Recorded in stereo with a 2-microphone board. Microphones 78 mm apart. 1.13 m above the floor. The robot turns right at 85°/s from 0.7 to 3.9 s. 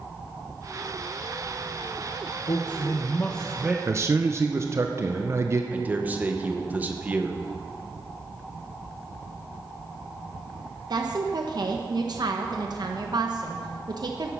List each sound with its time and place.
2.5 s a man speaking: 95° left, 0.9 m; by 3.8 s 155° right, 0.9 m
3.9 s a man speaking: 35° right (ahead or behind), 0.7 m
5.7 s a man speaking: 20° right (ahead or behind), 1.1 m
10.9 s a woman speaking: 60° right (ahead or behind), 0.9 m